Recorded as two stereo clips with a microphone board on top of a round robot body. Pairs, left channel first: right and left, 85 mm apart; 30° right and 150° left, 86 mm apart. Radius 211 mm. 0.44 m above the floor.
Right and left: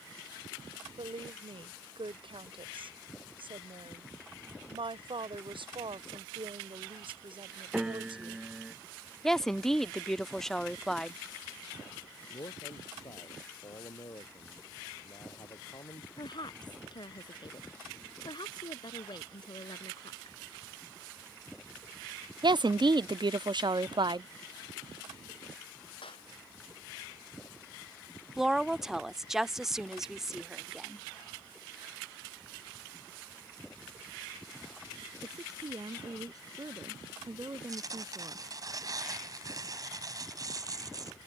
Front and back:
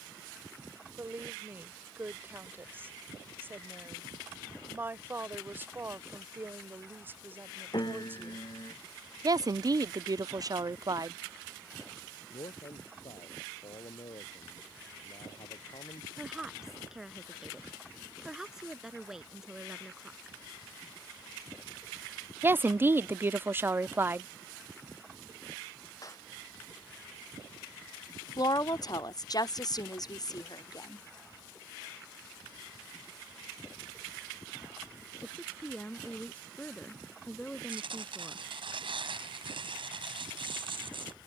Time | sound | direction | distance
1.0 | a woman speaking | 85° left | ?
7.7 | a piano | 10° left | ?
9.2 | a woman speaking | 175° right | ?
12.3 | a man speaking | 45° right | ?
16.2 | a woman speaking | 125° right | ?
22.4 | a woman speaking | 90° left | ?
26.0 | a clap | 80° right | ?
28.4 | a woman speaking | 5° left | ?
35.2 | a woman speaking | 45° left | ?
37.7 | tearing paper | 135° left | ?